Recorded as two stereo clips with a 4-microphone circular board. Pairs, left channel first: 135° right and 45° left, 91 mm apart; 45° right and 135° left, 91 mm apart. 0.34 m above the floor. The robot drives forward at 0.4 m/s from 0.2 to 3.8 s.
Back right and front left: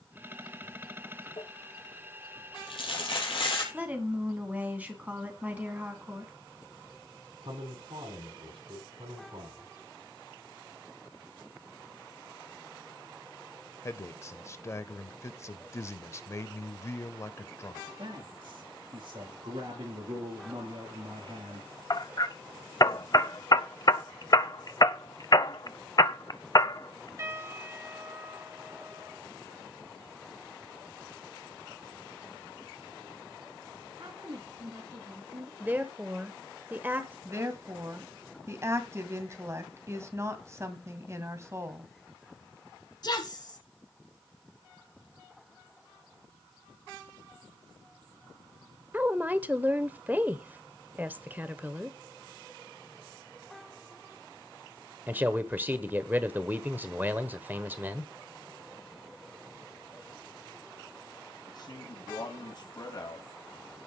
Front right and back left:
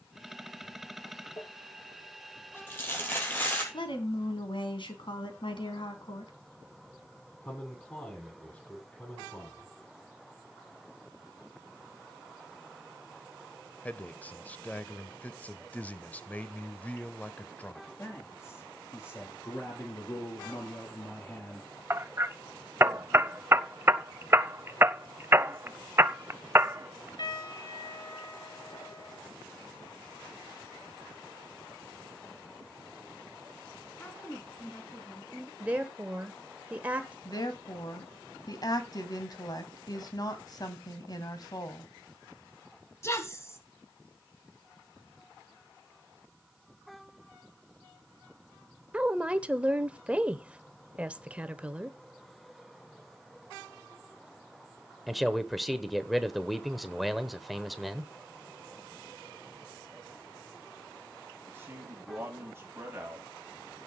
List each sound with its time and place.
1.4 s crumpling: 105° right, 4.5 m; by 3.6 s 115° right, 5 m
3.7 s a woman speaking: 25° right, 3 m
7.4 s a man speaking: 25° left, 10 m
13.8 s a man speaking: 105° right, 1.0 m
18.0 s a man speaking: 15° left, 7 m
21.9 s hammering: 165° right, 0.6 m
27.2 s a piano: 10° right, 5 m
34.0 s a woman speaking: 20° left, 4 m
35.6 s a woman speaking: 85° left, 1.1 m
37.2 s a woman speaking: 10° right, 2 m
43.0 s a woman speaking: 100° right, 2.5 m
48.9 s a woman speaking: 80° left, 0.9 m
55.1 s a man speaking: 45° left, 1.2 m
61.5 s a man speaking: 165° right, 2.5 m